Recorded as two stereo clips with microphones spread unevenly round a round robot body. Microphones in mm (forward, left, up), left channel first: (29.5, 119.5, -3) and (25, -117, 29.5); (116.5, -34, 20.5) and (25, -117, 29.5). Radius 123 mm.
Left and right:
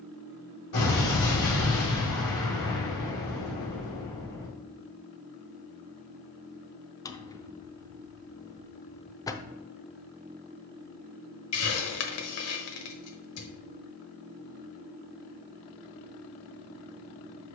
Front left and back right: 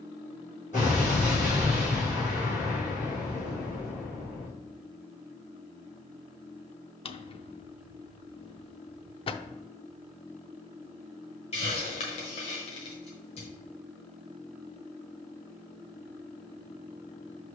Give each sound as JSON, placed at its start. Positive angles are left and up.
{"t": 0.7, "sound": "an explosion", "azimuth_deg": 105, "distance_m": 3.0}
{"t": 7.0, "sound": "a drawer", "azimuth_deg": 25, "distance_m": 0.5}
{"t": 11.5, "sound": "a hiss", "azimuth_deg": 90, "distance_m": 1.1}